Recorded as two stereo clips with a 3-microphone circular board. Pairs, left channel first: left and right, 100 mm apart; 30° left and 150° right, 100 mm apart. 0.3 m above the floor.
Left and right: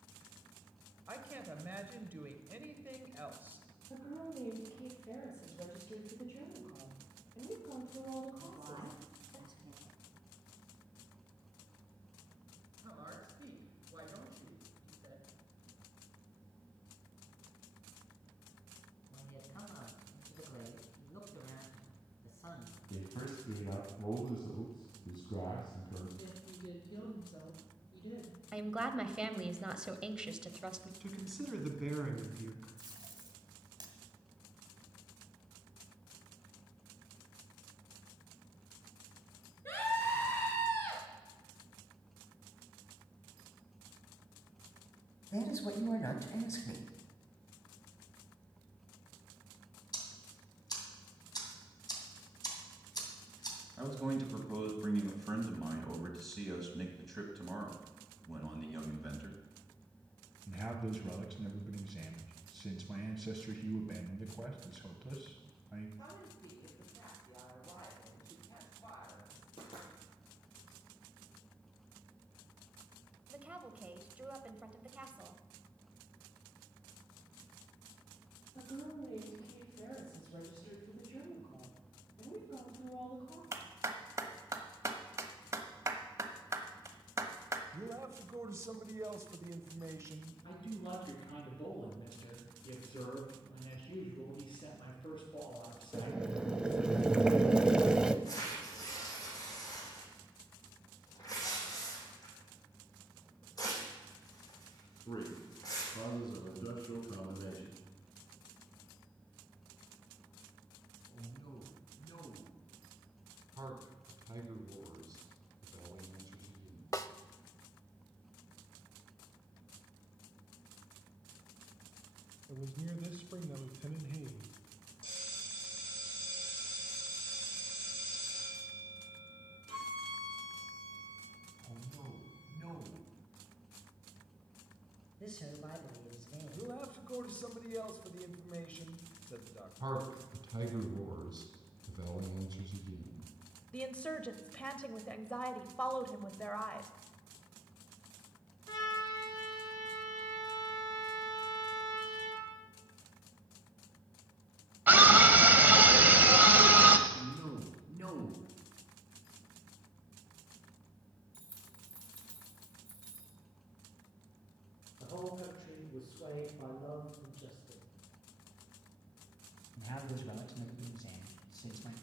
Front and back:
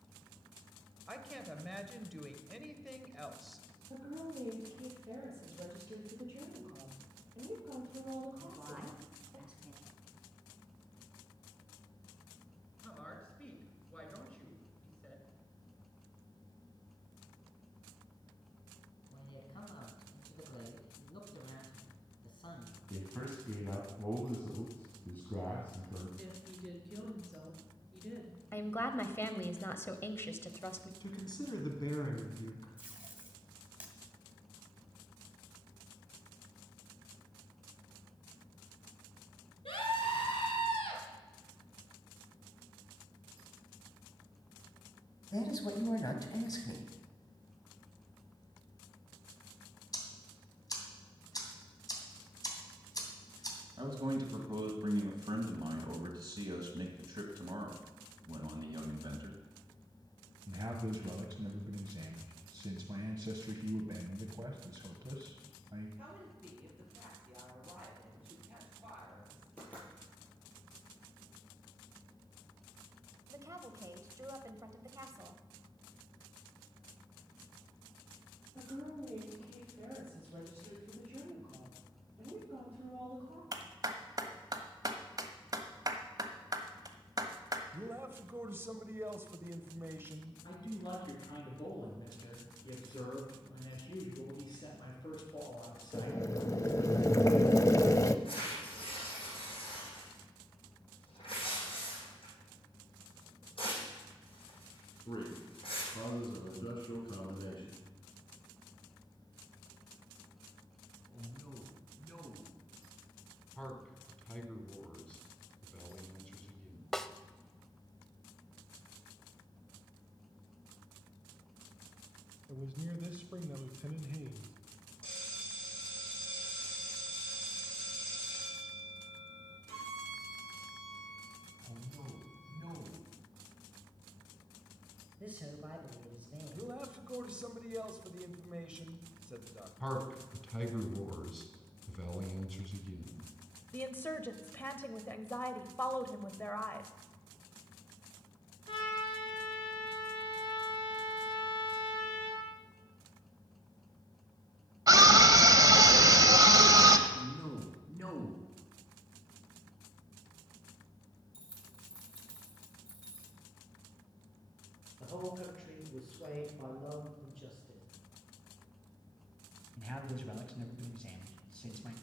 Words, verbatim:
I can't imagine doing anything else. A girl named Kate Ferris is registered for the training club, and we've gone through all the classes. Come, Art, speak. Why don't you? He said. When he had come out into the glade, he looked around the sun. He first cleaned out all his oats, his grass, and herbs. If he did kill himself, he did. I am glad my family is not so anxious to thrust me. To consider the bearing of you. That is what you are not to ask me. I was going to propose bringing a friend of mine over to see us make the trip tomorrow, went on the young inventor. And have those relics never been examined? Since my ancestor Hugh abandoned the quest as hopeless, I... Come and speak if the taxi on arrival should catch fire. The cavalcade drew up in front of the castle. A girl named Kate Ferris is registered for the training club, and we've gone through all the classes. You'll have to go to somebody else for the information. I do like your kind of bowling, mister. You observe, and as usual, he set my first ball out of sight. Three. Causes of industrial combination. Oh no, no. Hark, tiger roars. The bell answers again. It was near this spring that Lieutenant Hayes. Oh no, no. This hope, I believe, is vain. You'll have to go to somebody else for the information, said the doctor. Hark, the tiger roars. The valley answers again. The insurgents, panting with anxiety, followed him with their eyes. No, no. The whole country was swayed by love and justice. And have those relics never been examined, since my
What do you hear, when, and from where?
1.1 s a woman speaking: 65° right, 1.2 m
3.9 s a woman speaking: 150° left, 6 m
8.4 s a woman speaking: 65° right, 2.5 m
12.8 s a woman speaking: 45° right, 3.5 m
19.1 s a man speaking: 35° left, 1.9 m
22.9 s a man speaking: 95° left, 1.9 m
26.2 s a woman speaking: 120° left, 4 m
28.5 s a woman speaking: 15° right, 1.0 m
31.0 s a man speaking: 5° right, 2 m
32.8 s tape being pulled: 80° right, 2 m
39.6 s a scream: 30° left, 3.5 m
45.3 s a man speaking: 50° left, 1.9 m
49.9 s ticking: 65° left, 2.5 m
53.8 s a man speaking: 175° left, 1.9 m
60.5 s a man speaking: straight behind, 1.3 m
66.0 s a woman speaking: 135° left, 5.5 m
69.6 s knocking: 100° left, 5 m
73.3 s a woman speaking: 155° right, 1.2 m
78.5 s a woman speaking: 120° left, 7 m
83.5 s a clap: 130° right, 1.3 m
87.7 s a man speaking: 110° right, 1.0 m
90.4 s a man speaking: 65° left, 5 m
95.9 s boiling: 15° right, 0.6 m
98.2 s tearing paper: 45° left, 7 m
105.0 s a man speaking: 55° left, 4.5 m
111.1 s a man speaking: 115° left, 3 m
113.5 s a man speaking: 50° right, 2.5 m
116.9 s a snare drum: 115° left, 0.5 m
122.5 s a man speaking: 120° right, 0.9 m
125.0 s a bell: 105° left, 7 m
129.7 s a violin: 85° left, 6 m
131.6 s a man speaking: 150° right, 2 m
135.2 s a man speaking: 160° left, 1.3 m
136.5 s a man speaking: 145° left, 1.1 m
139.8 s a man speaking: 60° right, 2.5 m
143.7 s a woman speaking: 40° left, 0.9 m
148.7 s a trumpet: 50° left, 2.5 m
154.9 s a scream: 150° right, 1.2 m
157.1 s a man speaking: 25° right, 3 m
161.3 s keys jangling: 20° left, 3 m
165.0 s a man speaking: 115° left, 5.5 m
169.8 s a man speaking: 105° left, 2 m